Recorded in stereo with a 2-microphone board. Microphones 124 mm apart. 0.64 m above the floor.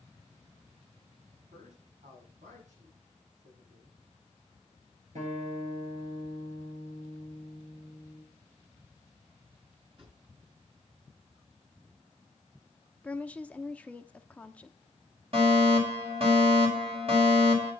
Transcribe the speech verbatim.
First, I'll march you to the gate. Skirmishes and retreats of conscience.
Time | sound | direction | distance
1.5 | a man speaking | 80° right | 5.5 m
5.2 | a guitar | 85° right | 10 m
10.0 | a drawer | 45° right (ahead or behind) | 4 m
13.0 | a woman speaking | 10° left (ahead or behind) | 0.8 m
15.3 | a fire alarm | 50° right (ahead or behind) | 5 m